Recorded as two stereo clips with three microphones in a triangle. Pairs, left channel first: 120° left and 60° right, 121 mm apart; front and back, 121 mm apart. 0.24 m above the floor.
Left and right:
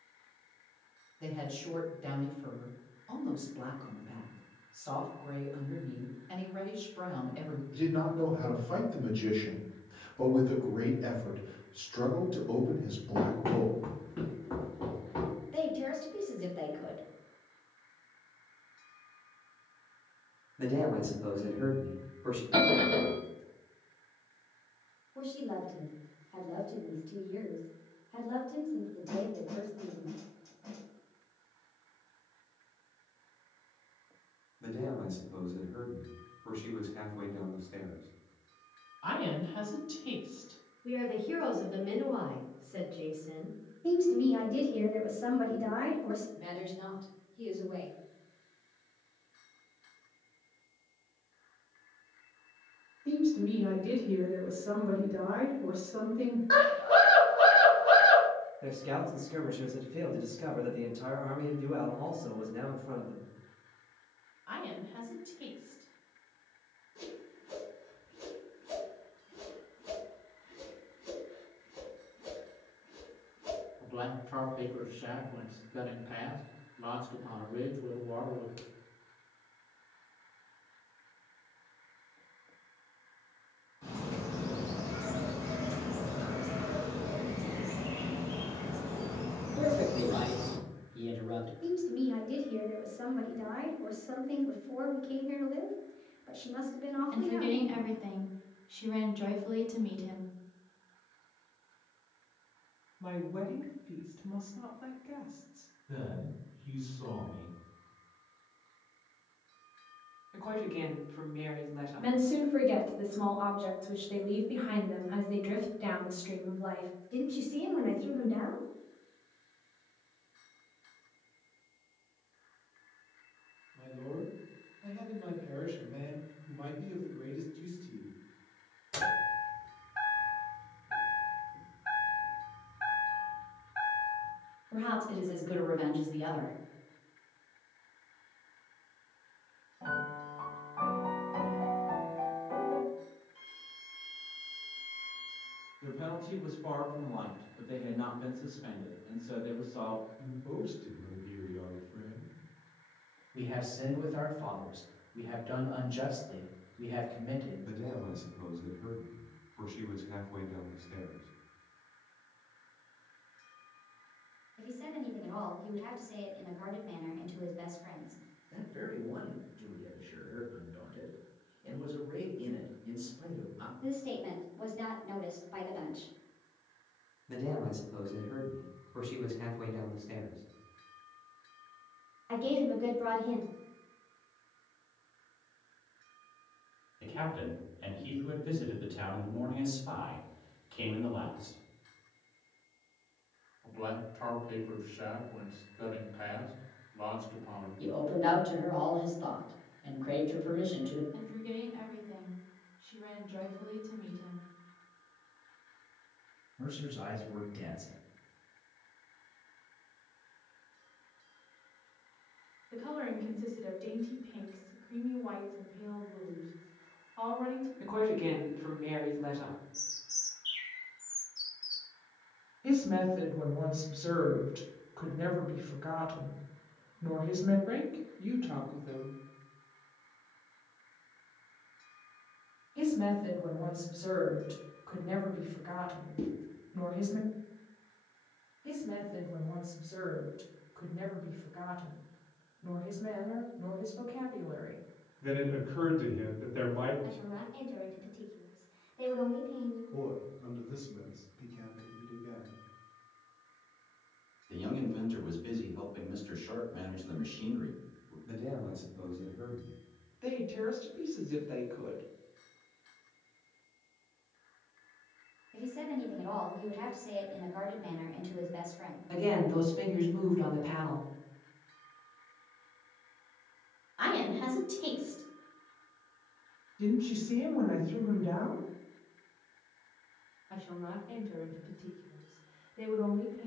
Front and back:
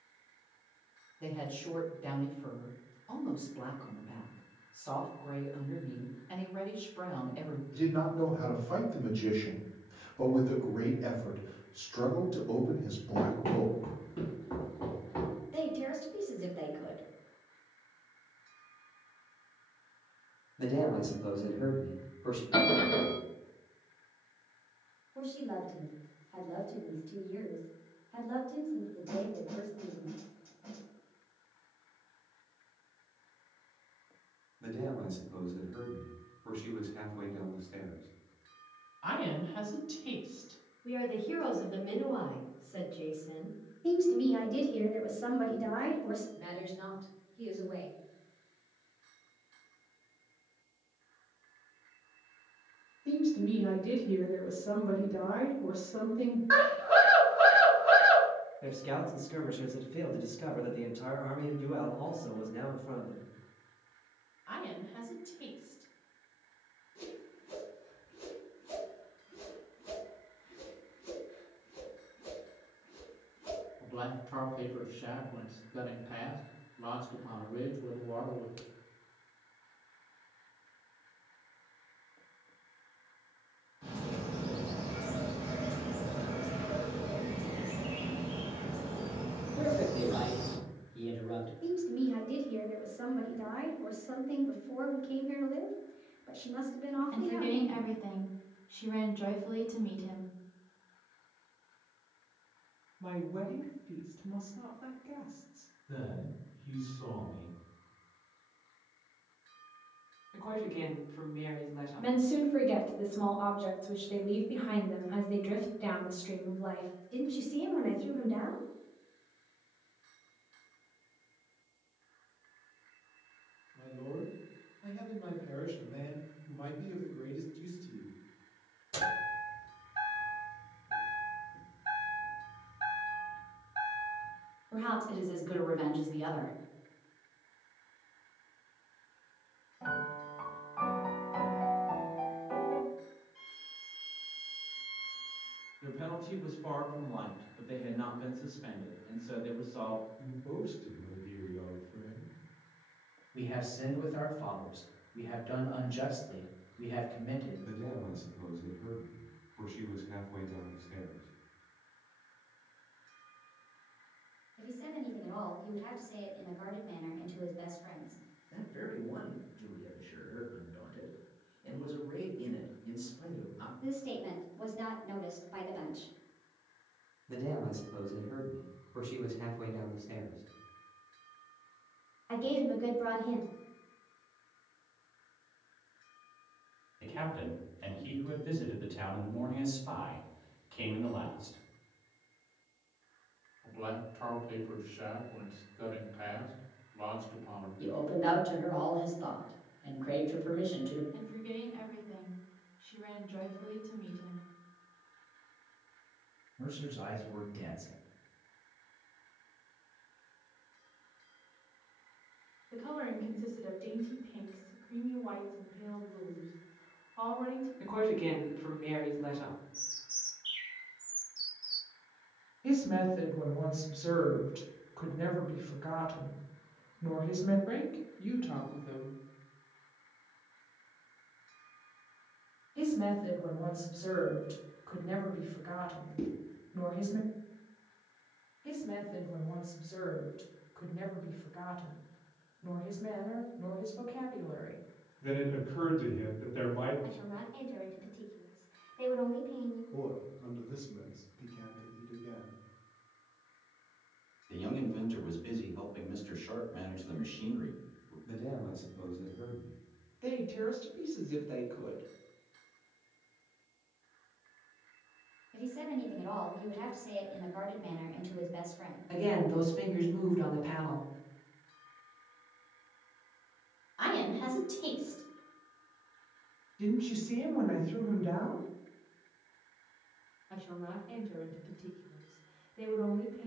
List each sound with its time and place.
1.2 s a woman speaking: 50° left, 1.2 m
7.7 s a man speaking: 130° left, 1.6 m
13.2 s running footsteps: 10° right, 0.9 m; by 15.4 s 75° left, 1.5 m
15.5 s a woman speaking: straight behind, 1.0 m
20.6 s a man speaking: straight ahead, 1.2 m
22.5 s a bell: 30° right, 0.6 m
25.1 s a woman speaking: 120° left, 1.2 m
29.1 s a snare drum: 140° right, 1.5 m
34.6 s a man speaking: 135° left, 1.0 m
39.0 s a woman speaking: 90° left, 2.0 m
40.8 s a woman speaking: 40° left, 2.0 m
43.8 s a woman speaking: 90° left, 1.1 m
46.4 s a woman speaking: 120° left, 1.9 m
53.0 s a woman speaking: straight ahead, 1.1 m
56.5 s a scream: 125° left, 1.5 m
58.6 s a man speaking: 45° right, 1.0 m
64.5 s a woman speaking: 25° right, 0.9 m
67.0 s a whoosh: 5° right, 1.7 m
73.8 s a man speaking: 170° left, 1.2 m
78.6 s a crack: 115° right, 0.6 m
83.8 s a bird: 170° left, 1.2 m
89.6 s a man speaking: 80° left, 1.3 m
91.6 s a woman speaking: 160° right, 0.9 m
97.1 s a woman speaking: 35° left, 1.0 m
103.0 s a woman speaking: 155° right, 1.3 m
105.9 s a man speaking: 25° left, 2.0 m
110.3 s a woman speaking: 25° left, 1.2 m
112.0 s a woman speaking: 50° left, 1.0 m
117.1 s a woman speaking: 85° left, 1.0 m
123.7 s a man speaking: 5° left, 1.4 m
128.9 s a chime: 145° right, 0.9 m
134.7 s a woman speaking: 115° left, 1.6 m
139.8 s a piano: 90° right, 0.6 m
143.3 s a violin: 90° left, 1.2 m
145.8 s a woman speaking: 95° left, 1.2 m
150.2 s a man speaking: 130° left, 1.8 m
153.3 s a man speaking: 25° right, 1.5 m
157.6 s a man speaking: 135° left, 1.9 m
164.6 s a woman speaking: 20° left, 1.9 m
168.5 s a man speaking: 30° right, 1.5 m
173.8 s a woman speaking: straight behind, 1.3 m
177.3 s a man speaking: 145° right, 1.4 m
182.3 s a woman speaking: 25° right, 1.0 m
187.0 s a man speaking: 120° left, 1.9 m
193.6 s a man speaking: 140° left, 1.3 m
197.8 s a man speaking: 130° left, 1.9 m
201.1 s a woman speaking: 65° left, 1.7 m
206.6 s a man speaking: 145° right, 1.8 m
212.7 s a woman speaking: 145° right, 1.5 m
217.8 s a woman speaking: 115° right, 1.0 m
219.7 s a bird: 160° left, 0.8 m
222.6 s a woman speaking: 120° right, 1.1 m
227.7 s a woman speaking: 45° right, 0.9 m
232.8 s a woman speaking: 130° left, 2.0 m
236.2 s a zipper: 85° left, 0.6 m
238.6 s a woman speaking: 85° left, 1.8 m
245.2 s a man speaking: 10° right, 1.5 m
247.0 s a woman speaking: 130° left, 1.9 m
249.9 s a man speaking: 35° left, 1.4 m
254.5 s a man speaking: 130° left, 1.6 m
258.2 s a man speaking: 15° left, 1.6 m
260.2 s a woman speaking: 130° right, 1.1 m
265.5 s a woman speaking: 125° right, 1.1 m
269.1 s a woman speaking: 105° left, 1.9 m
274.0 s a woman speaking: 10° right, 1.6 m
276.8 s a woman speaking: 95° left, 1.1 m
280.5 s a woman speaking: 65° left, 1.2 m